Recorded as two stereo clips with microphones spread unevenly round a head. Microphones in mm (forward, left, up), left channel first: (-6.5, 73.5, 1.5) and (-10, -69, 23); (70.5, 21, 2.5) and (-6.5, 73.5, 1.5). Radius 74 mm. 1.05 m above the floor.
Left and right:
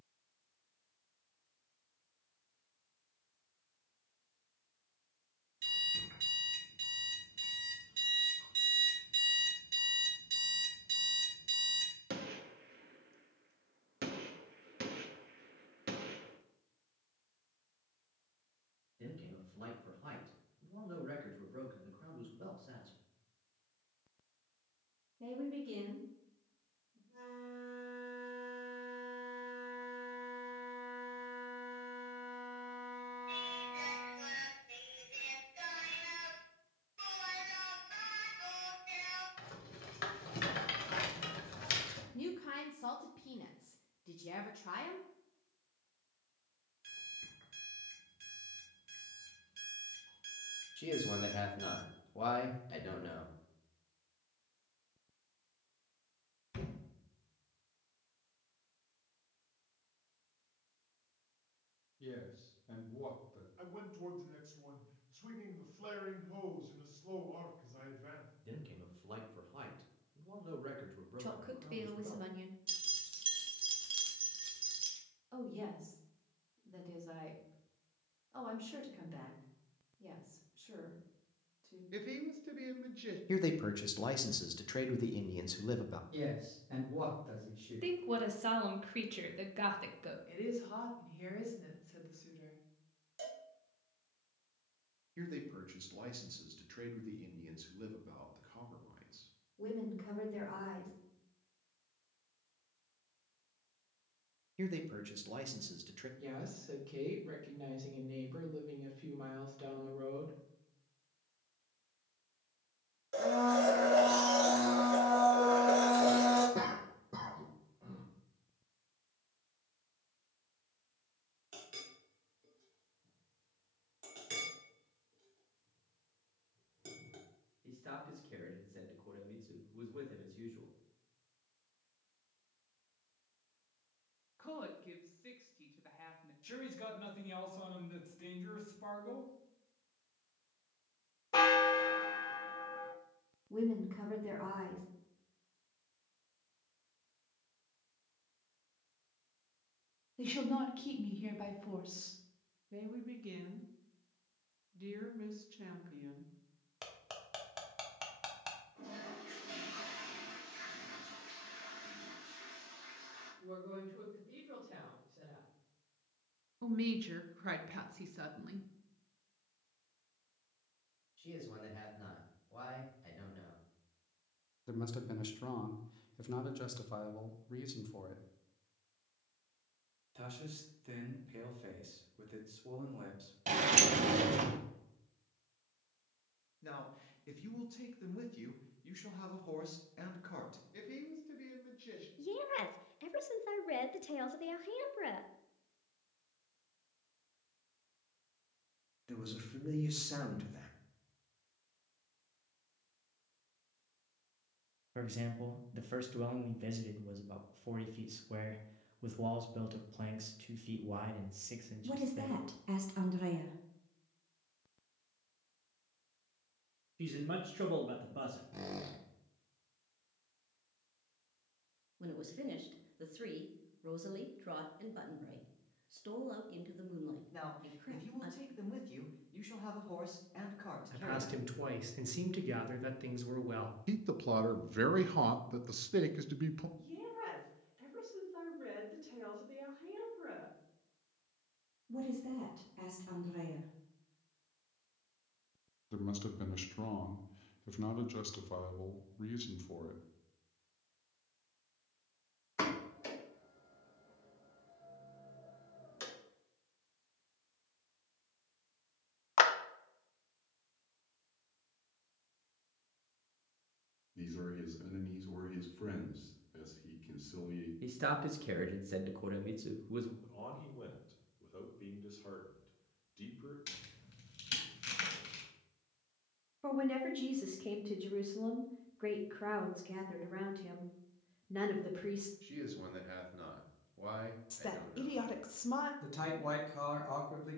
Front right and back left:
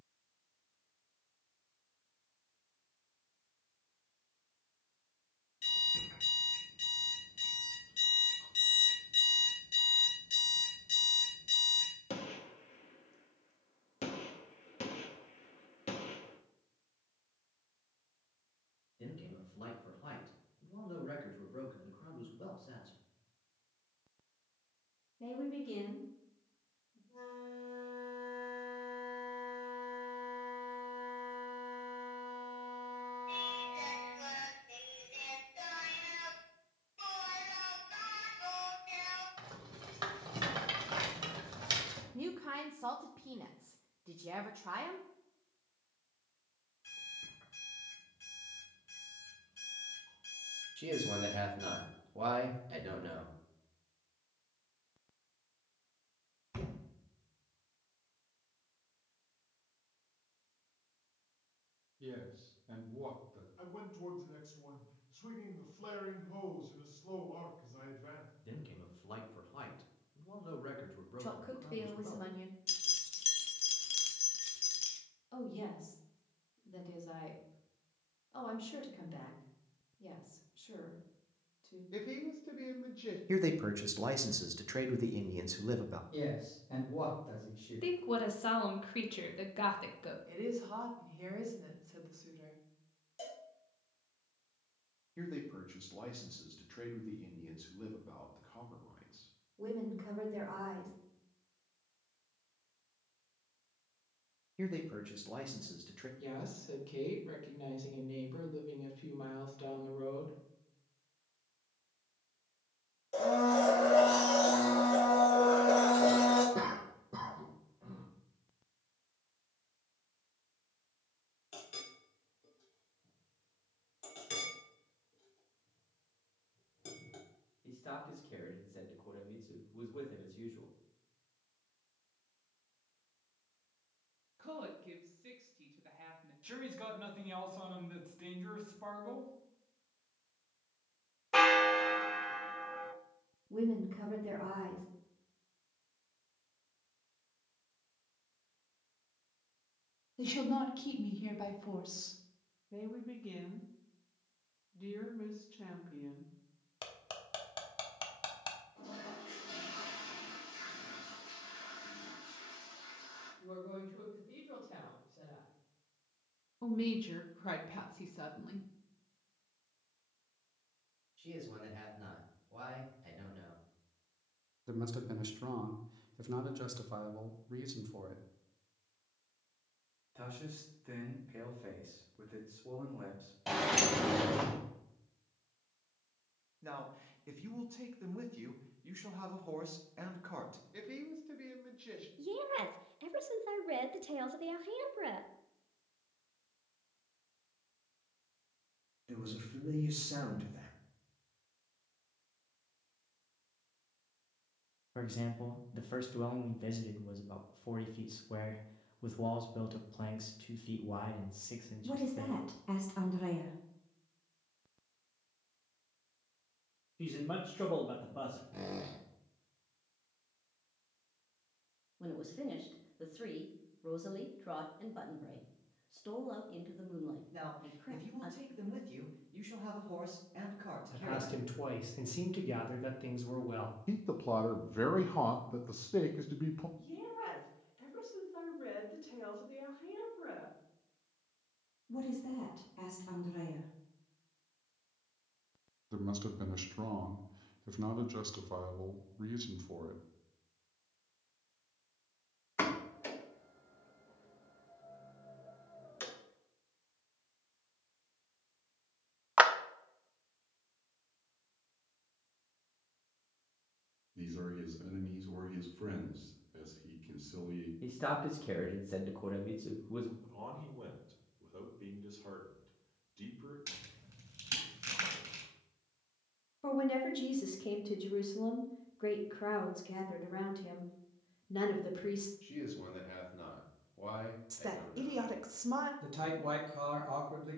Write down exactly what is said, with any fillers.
Came of Flight for Fight, and while no records were broken, the crowd was well satisfied. May we begin? New kind salted peanuts. Did you ever try them? She is one that hath not. Why, I don't know. Yes, and what then? I went towards the next one, swinging the flaring hose in a slow arc as I advanced. Then came of Flight for Fight, and while no records were broken, Chopped cooked veal with well some onion. Oh, yes. That is, I... Oh, I'm sure to come back. Yes, sure. To... If he was to be a magician... Here they purchased licenses to trade with the Indians who live about. Yes, and what does it shoot? Think what a solemn creature the Gothic goat. It is hot in here, isn't it? Said the suitor. Here they purchased licenses to trade with the Indians who live about the copper mines. Women covered their eyes. Here they purchased licenses to trade. Yes, said Kate, recognizing a neighbor living a few miles down the road. He stopped his carriage and said to Koremitsu, who was with him as usual. Cullet gives sixty to the half minute. Sure he's got nothing else on him that's dangerous, Spargo? Women covered their eyes. They shall not keep me here by force. May we begin? Dear Miss Champion. You are going to a cathedral town, said I. Oh, Major, cried Patsy suddenly. She is one that hath not. Why, I don't know. There must have been a strong, if not a justifiable, reason for it. Tasha's thin, pale face, with its swollen lips. Now, if you will take them with you, you shall have a horse and cart. If he was to be a magician... Yes, ever since I read the tales of the Alhambra. There was a familiar sound to them. For example, the first dwelling we visited was about forty feet square, with walls built of planks two feet wide and six inches thick. What is that? Asked Andrea. She's in much trouble about the buzzing. When it was finished, the three, Rosalie, Trot, and Button-Bright, stole out into the moonlight. Now, if you will take them with you, you shall have a horse and cart. I passed him twice and seemed to gather that things were well. Heat the platter very hot, that the steak is to be put. Yes, ever since I read the tales of the Alhambra. What is that? Asked Andrea. There must have been a strong, if not a justifiable, reason for it. These are his enemies or his friends, as he conciliated. He stopped his carriage and said to Koremitsu, who was... But on he went, without being disheartened, deeper... For whenever Jesus came to Jerusalem, great crowds gathered around him. None of the priests... She is one that hath not. Why, I don't know. That idiotic smile... The tight white collar awkwardly...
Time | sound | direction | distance
5.6 | an alarm clock | 65° right | 3 m
12.1 | a gunshot | 70° right | 0.6 m
19.0 | a man speaking | 55° right | 3.5 m
25.2 | a woman speaking | 35° right | 1.9 m
27.1 | a flute | 75° right | 3.5 m
33.3 | singing | 70° right | 3.5 m
39.4 | a rattle | 110° left | 1.5 m
42.1 | a woman speaking | 85° left | 0.7 m
46.8 | an alarm clock | 105° right | 1.4 m
50.8 | a man speaking | 135° left | 1.4 m
56.5 | a thud | 95° left | 3 m
62.0 | a man speaking | 130° left | 1.3 m
63.6 | a man speaking | 55° right | 3 m
68.4 | a man speaking | 40° right | 1.3 m
71.2 | a woman speaking | 90° right | 1.0 m
72.7 | keys jangling | 30° right | 0.7 m
75.3 | a woman speaking | 15° right | 1.9 m
81.9 | a woman speaking | 85° right | 1.0 m
83.3 | a man speaking | 110° left | 0.6 m
86.1 | a man speaking | 75° right | 3 m
87.8 | a woman speaking | 45° right | 0.9 m
90.3 | a woman speaking | 95° left | 1.7 m
93.2 | a cowbell | 75° right | 1.2 m
95.2 | a man speaking | 120° right | 1.2 m
99.6 | a woman speaking | 90° left | 2.5 m
104.6 | a man speaking | 130° right | 0.8 m
106.2 | a woman speaking | 30° right | 2.5 m
113.1 | a blender | 75° right | 1.9 m
116.5 | a cough | 160° right | 1.0 m
121.5 | a clink | 55° right | 1.7 m
127.6 | a man speaking | 50° right | 3 m
134.4 | a woman speaking | 165° left | 1.4 m
136.4 | a man speaking | 70° left | 2 m
141.3 | a bell | 50° left | 0.5 m
143.5 | a woman speaking | 175° right | 1.8 m
150.2 | a woman speaking | 10° left | 1.5 m
152.7 | a woman speaking | 115° right | 1.2 m
156.8 | cutlery clinking | 5° right | 1.0 m
158.8 | a toilet flushing | 60° right | 3.5 m
163.4 | a woman speaking | 60° right | 3.5 m
166.6 | a woman speaking | 85° right | 0.8 m
171.2 | a man speaking | 150° left | 3 m
174.7 | a man speaking | 125° left | 0.7 m
180.2 | a man speaking | 140° right | 1.3 m
183.5 | a sliding door | 125° right | 0.5 m
186.6 | a man speaking | 80° left | 1.1 m
190.7 | a woman speaking | 65° left | 1.6 m
192.2 | a woman speaking | 125° left | 0.6 m
199.1 | a man speaking | straight behind | 1.3 m
204.9 | a man speaking | 60° right | 0.6 m
211.8 | a woman speaking | 115° right | 0.8 m
217.0 | a man speaking | 115° right | 0.7 m
218.5 | a squeak | 150° right | 0.8 m
222.0 | a woman speaking | 120° right | 1.1 m
227.3 | a man speaking | 170° left | 1.7 m
230.9 | a man speaking | 90° right | 0.9 m
233.9 | a man speaking | 110° right | 0.5 m
236.8 | a woman speaking | 25° right | 2.5 m
241.9 | a woman speaking | 55° right | 1.5 m
245.9 | a man speaking | 115° left | 0.8 m
252.6 | a pop | 25° left | 1.3 m
259.4 | a clap | 70° left | 0.6 m
264.1 | a man speaking | 135° left | 2 m
267.8 | a man speaking | 115° right | 0.6 m
270.2 | a man speaking | 140° left | 2.5 m
273.7 | a crack | 90° left | 3 m
276.6 | a woman speaking | 5° right | 1.5 m
282.4 | a man speaking | 75° right | 1.3 m
284.5 | a woman speaking | 120° left | 0.8 m
286.0 | a man speaking | 145° left | 1.2 m